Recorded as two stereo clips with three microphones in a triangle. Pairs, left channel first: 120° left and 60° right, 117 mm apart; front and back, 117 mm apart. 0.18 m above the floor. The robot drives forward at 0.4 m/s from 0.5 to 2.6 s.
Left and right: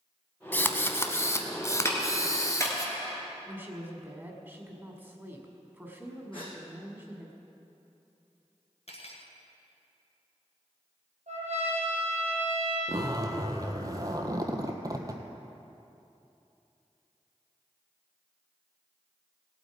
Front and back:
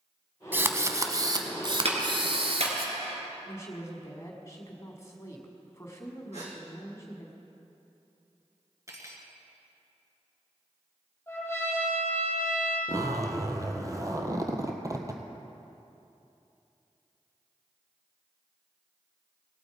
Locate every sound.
0.5 s a drill: 150° left, 0.8 m; by 2.9 s 175° left, 1.3 m
1.9 s a clap: straight behind, 2.5 m
3.5 s a woman speaking: 5° right, 1.4 m
6.3 s a gasp: 160° left, 3.5 m
8.9 s cutlery clinking: 120° left, 1.6 m
11.3 s a trumpet: 70° right, 3.5 m
12.9 s a zipper: 120° right, 1.3 m